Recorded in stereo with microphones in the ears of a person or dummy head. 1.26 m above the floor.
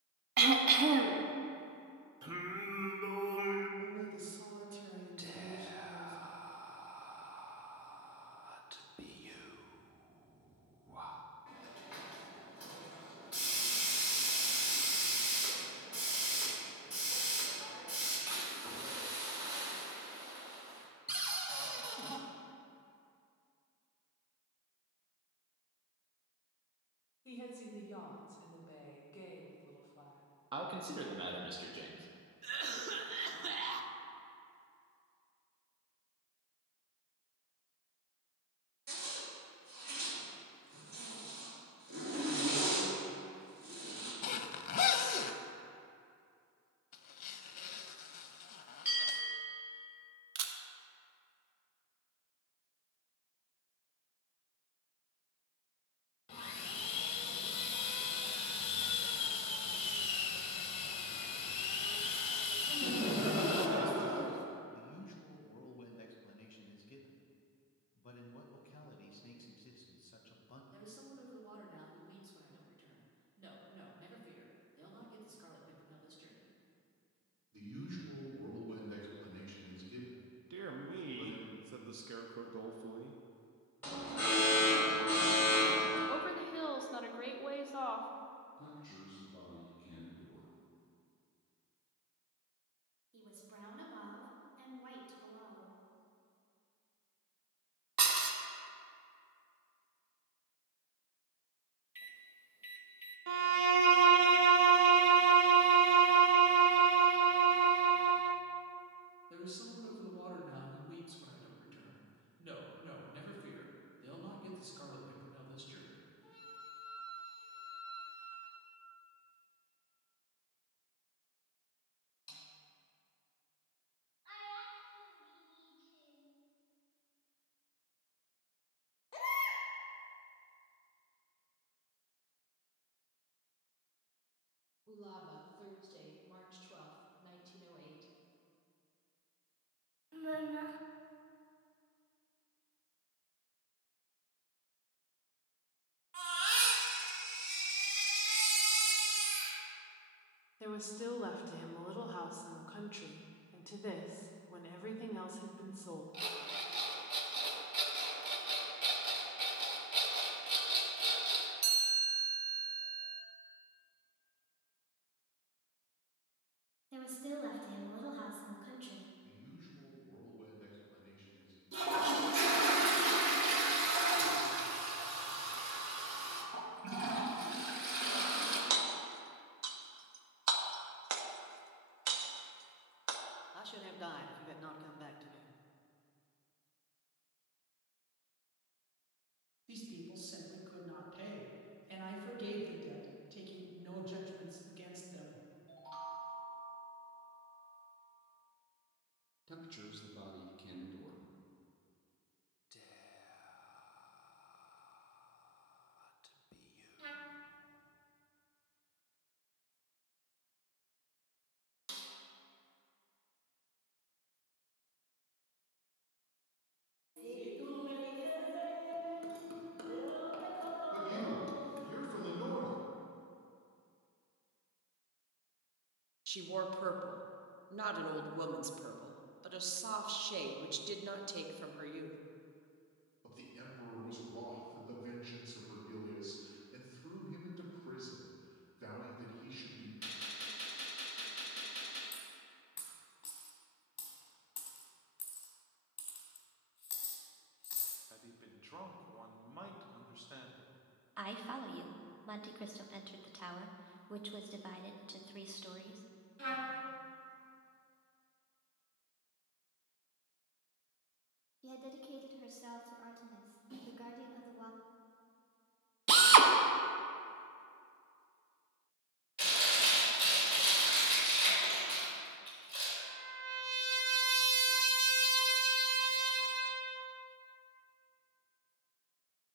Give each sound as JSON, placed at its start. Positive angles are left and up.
{"t": 0.4, "sound": "throat clearing", "side_deg": -45, "distance_m": 0.7}
{"t": 2.2, "sound": "singing", "side_deg": -20, "distance_m": 0.7}
{"t": 3.8, "sound": "a woman speaking", "side_deg": -40, "distance_m": 1.8}
{"t": 5.2, "sound": "whispering", "side_deg": -10, "distance_m": 1.0}
{"t": 11.5, "sound": "a hiss", "side_deg": -5, "distance_m": 3.0}
{"t": 18.3, "sound": "a splash", "side_deg": -20, "distance_m": 1.8}
{"t": 21.1, "sound": "a cupboard door", "side_deg": -10, "distance_m": 1.2}
{"t": 27.2, "sound": "a woman speaking", "side_deg": 20, "distance_m": 1.8}
{"t": 30.5, "sound": "a man speaking", "side_deg": -25, "distance_m": 0.8}
{"t": 32.4, "sound": "a cough", "side_deg": -40, "distance_m": 0.9}
{"t": 38.9, "sound": "a zipper", "side_deg": -55, "distance_m": 2.5}
{"t": 44.2, "sound": "a zipper", "side_deg": 40, "distance_m": 0.5}
{"t": 48.9, "sound": "a bell", "side_deg": -10, "distance_m": 3.0}
{"t": 50.4, "sound": "a camera shutter", "side_deg": -80, "distance_m": 0.7}
{"t": 56.3, "sound": "sawing", "side_deg": 30, "distance_m": 0.6}
{"t": 62.7, "sound": "laughter", "side_deg": -25, "distance_m": 1.6}
{"t": 64.7, "sound": "a man speaking", "side_deg": 45, "distance_m": 1.0}
{"t": 70.7, "sound": "a woman speaking", "side_deg": -15, "distance_m": 2.5}
{"t": 77.5, "sound": "a man speaking", "side_deg": -80, "distance_m": 2.5}
{"t": 80.5, "sound": "a man speaking", "side_deg": -80, "distance_m": 0.6}
{"t": 83.8, "sound": "an alarm", "side_deg": 15, "distance_m": 3.0}
{"t": 86.1, "sound": "a woman speaking", "side_deg": 10, "distance_m": 0.8}
{"t": 88.6, "sound": "a man speaking", "side_deg": 35, "distance_m": 2.0}
{"t": 93.1, "sound": "a woman speaking", "side_deg": -50, "distance_m": 2.5}
{"t": 98.0, "sound": "dishes clattering", "side_deg": -65, "distance_m": 1.0}
{"t": 102.0, "sound": "a microwave", "side_deg": -10, "distance_m": 0.9}
{"t": 103.3, "sound": "a violin", "side_deg": -70, "distance_m": 0.9}
{"t": 109.3, "sound": "a woman speaking", "side_deg": -30, "distance_m": 2.5}
{"t": 116.2, "sound": "a flute", "side_deg": 5, "distance_m": 1.2}
{"t": 122.3, "sound": "a snare drum", "side_deg": 25, "distance_m": 2.0}
{"t": 124.2, "sound": "a child speaking", "side_deg": -30, "distance_m": 3.0}
{"t": 129.1, "sound": "a baby crying", "side_deg": 25, "distance_m": 0.9}
{"t": 134.9, "sound": "a woman speaking", "side_deg": -30, "distance_m": 1.4}
{"t": 140.1, "sound": "a child speaking", "side_deg": -45, "distance_m": 0.7}
{"t": 146.1, "sound": "a baby crying", "side_deg": -50, "distance_m": 1.4}
{"t": 150.6, "sound": "a woman speaking", "side_deg": 15, "distance_m": 0.9}
{"t": 156.1, "sound": "an alarm clock", "side_deg": -50, "distance_m": 1.6}
{"t": 161.6, "sound": "a chime", "side_deg": -60, "distance_m": 1.9}
{"t": 166.9, "sound": "a woman speaking", "side_deg": -40, "distance_m": 2.5}
{"t": 169.2, "sound": "a man speaking", "side_deg": 10, "distance_m": 3.5}
{"t": 171.7, "sound": "a toilet flushing", "side_deg": -40, "distance_m": 2.0}
{"t": 176.5, "sound": "a toilet flushing", "side_deg": -70, "distance_m": 3.0}
{"t": 178.7, "sound": "hammering", "side_deg": -75, "distance_m": 0.8}
{"t": 183.5, "sound": "a man speaking", "side_deg": 5, "distance_m": 1.1}
{"t": 189.7, "sound": "a woman speaking", "side_deg": -65, "distance_m": 3.0}
{"t": 195.7, "sound": "a chime", "side_deg": -30, "distance_m": 0.9}
{"t": 199.5, "sound": "a man speaking", "side_deg": -30, "distance_m": 1.1}
{"t": 202.7, "sound": "whispering", "side_deg": 60, "distance_m": 0.6}
{"t": 207.0, "sound": "a trumpet", "side_deg": -30, "distance_m": 1.0}
{"t": 211.9, "sound": "a snare drum", "side_deg": -65, "distance_m": 1.1}
{"t": 217.2, "sound": "laughter", "side_deg": -55, "distance_m": 1.9}
{"t": 220.9, "sound": "a man speaking", "side_deg": -65, "distance_m": 2.5}
{"t": 226.3, "sound": "a woman speaking", "side_deg": -50, "distance_m": 1.0}
{"t": 233.2, "sound": "a man speaking", "side_deg": -65, "distance_m": 2.0}
{"t": 240.0, "sound": "a gunshot", "side_deg": -45, "distance_m": 1.6}
{"t": 242.1, "sound": "a dropped coin", "side_deg": 30, "distance_m": 1.3}
{"t": 248.1, "sound": "a man speaking", "side_deg": -15, "distance_m": 1.0}
{"t": 251.2, "sound": "a woman speaking", "side_deg": -10, "distance_m": 0.8}
{"t": 256.4, "sound": "a trumpet", "side_deg": -50, "distance_m": 1.5}
{"t": 261.6, "sound": "a woman speaking", "side_deg": -10, "distance_m": 0.9}
{"t": 263.7, "sound": "a whoosh", "side_deg": -60, "distance_m": 1.3}
{"t": 266.1, "sound": "a drill", "side_deg": -60, "distance_m": 0.6}
{"t": 269.4, "sound": "chewing", "side_deg": -30, "distance_m": 3.0}
{"t": 273.0, "sound": "a trumpet", "side_deg": -50, "distance_m": 2.5}